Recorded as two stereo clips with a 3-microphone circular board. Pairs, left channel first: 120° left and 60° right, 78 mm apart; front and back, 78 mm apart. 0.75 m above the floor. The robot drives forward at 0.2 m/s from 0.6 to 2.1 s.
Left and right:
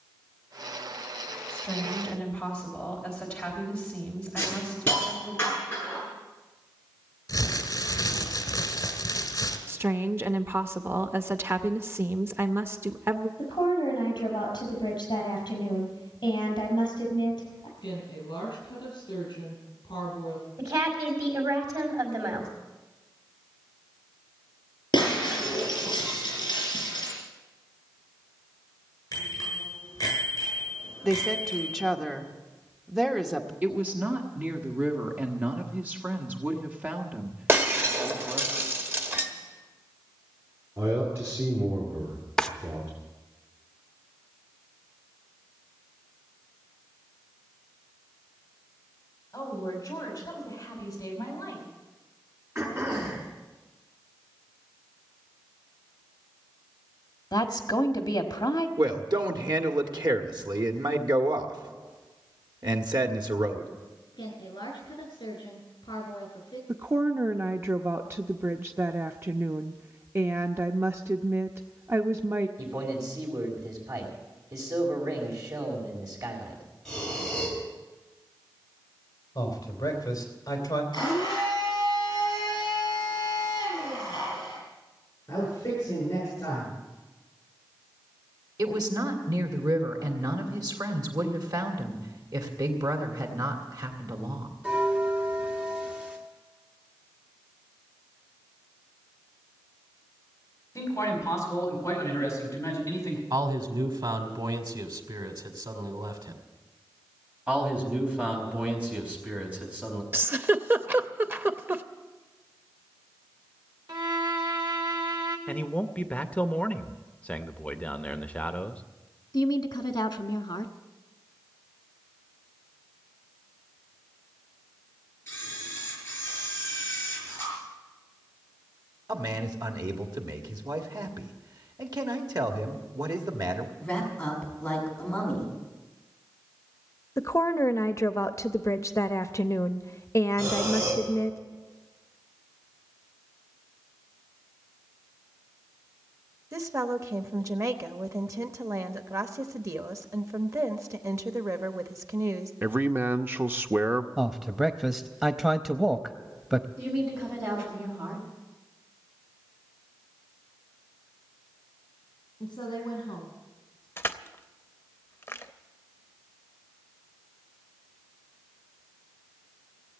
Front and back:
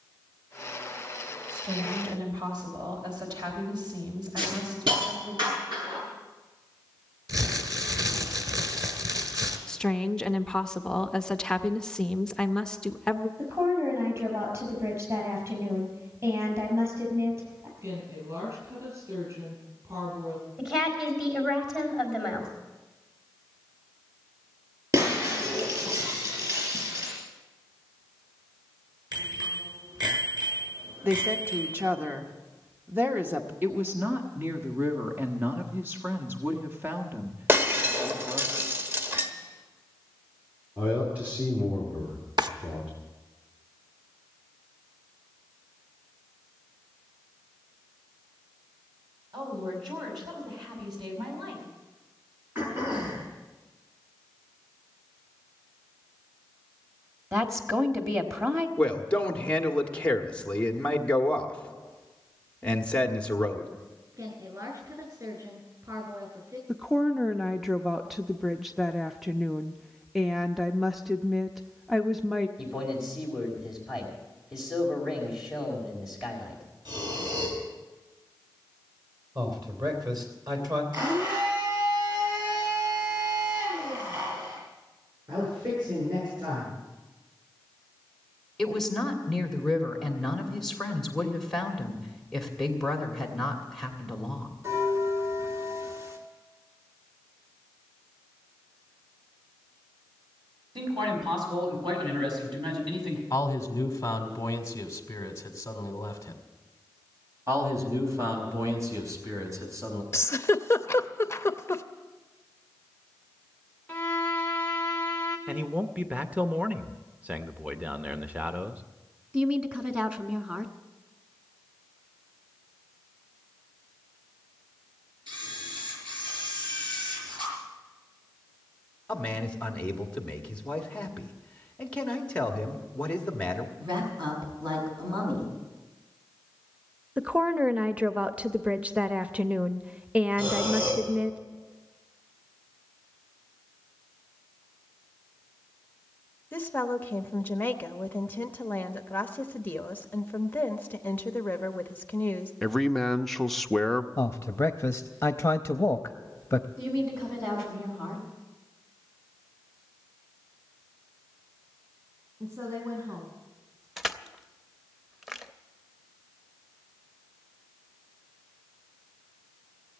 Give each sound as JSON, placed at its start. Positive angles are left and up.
{"t": 1.5, "sound": "a woman speaking", "azimuth_deg": -165, "distance_m": 3.0}
{"t": 4.4, "sound": "a hiss", "azimuth_deg": 180, "distance_m": 8.5}
{"t": 7.3, "sound": "crumpling", "azimuth_deg": 150, "distance_m": 1.5}
{"t": 9.7, "sound": "a woman speaking", "azimuth_deg": -70, "distance_m": 0.7}
{"t": 13.4, "sound": "a woman speaking", "azimuth_deg": 135, "distance_m": 5.5}
{"t": 17.8, "sound": "a woman speaking", "azimuth_deg": 135, "distance_m": 9.5}
{"t": 20.6, "sound": "a woman speaking", "azimuth_deg": -95, "distance_m": 4.5}
{"t": 24.9, "sound": "breaking glass", "azimuth_deg": 140, "distance_m": 6.0}
{"t": 29.1, "sound": "a bicycle bell", "azimuth_deg": 160, "distance_m": 7.5}
{"t": 31.0, "sound": "a woman speaking", "azimuth_deg": -140, "distance_m": 1.1}
{"t": 33.6, "sound": "a woman speaking", "azimuth_deg": -120, "distance_m": 1.4}
{"t": 37.5, "sound": "breaking glass", "azimuth_deg": -120, "distance_m": 1.4}
{"t": 40.8, "sound": "a man speaking", "azimuth_deg": -110, "distance_m": 3.0}
{"t": 42.4, "sound": "a drawer", "azimuth_deg": -160, "distance_m": 0.8}
{"t": 49.3, "sound": "a woman speaking", "azimuth_deg": 165, "distance_m": 5.5}
{"t": 52.5, "sound": "throat clearing", "azimuth_deg": -115, "distance_m": 6.0}
{"t": 57.3, "sound": "a woman speaking", "azimuth_deg": 130, "distance_m": 1.2}
{"t": 58.8, "sound": "a man speaking", "azimuth_deg": -75, "distance_m": 1.3}
{"t": 64.1, "sound": "a woman speaking", "azimuth_deg": 130, "distance_m": 9.5}
{"t": 66.7, "sound": "a woman speaking", "azimuth_deg": -90, "distance_m": 0.6}
{"t": 72.6, "sound": "a man speaking", "azimuth_deg": -95, "distance_m": 4.0}
{"t": 76.8, "sound": "breathing", "azimuth_deg": -160, "distance_m": 4.0}
{"t": 79.3, "sound": "a man speaking", "azimuth_deg": 155, "distance_m": 3.0}
{"t": 80.9, "sound": "a blender", "azimuth_deg": 145, "distance_m": 8.0}
{"t": 85.3, "sound": "a man speaking", "azimuth_deg": 170, "distance_m": 9.5}
{"t": 88.6, "sound": "a woman speaking", "azimuth_deg": -85, "distance_m": 2.5}
{"t": 94.6, "sound": "a bell", "azimuth_deg": -130, "distance_m": 1.8}
{"t": 100.8, "sound": "a man speaking", "azimuth_deg": 170, "distance_m": 5.0}
{"t": 103.3, "sound": "a man speaking", "azimuth_deg": -50, "distance_m": 2.0}
{"t": 107.5, "sound": "a man speaking", "azimuth_deg": -135, "distance_m": 4.0}
{"t": 110.1, "sound": "a giggle", "azimuth_deg": -20, "distance_m": 0.5}
{"t": 113.9, "sound": "a violin", "azimuth_deg": -70, "distance_m": 2.0}
{"t": 115.5, "sound": "a man speaking", "azimuth_deg": 155, "distance_m": 0.7}
{"t": 119.3, "sound": "a woman speaking", "azimuth_deg": 110, "distance_m": 1.0}
{"t": 125.3, "sound": "a camera shutter", "azimuth_deg": -175, "distance_m": 6.5}
{"t": 129.1, "sound": "a man speaking", "azimuth_deg": -70, "distance_m": 1.6}
{"t": 133.8, "sound": "a woman speaking", "azimuth_deg": -165, "distance_m": 5.0}
{"t": 137.2, "sound": "a woman speaking", "azimuth_deg": 115, "distance_m": 0.6}
{"t": 140.4, "sound": "breathing", "azimuth_deg": -110, "distance_m": 3.5}
{"t": 146.5, "sound": "a woman speaking", "azimuth_deg": -55, "distance_m": 0.9}
{"t": 152.6, "sound": "a man speaking", "azimuth_deg": -85, "distance_m": 0.5}
{"t": 154.2, "sound": "a man speaking", "azimuth_deg": 15, "distance_m": 0.5}
{"t": 156.8, "sound": "a woman speaking", "azimuth_deg": -120, "distance_m": 4.5}
{"t": 162.4, "sound": "a woman speaking", "azimuth_deg": 130, "distance_m": 5.5}
{"t": 164.0, "sound": "crushing", "azimuth_deg": 95, "distance_m": 0.5}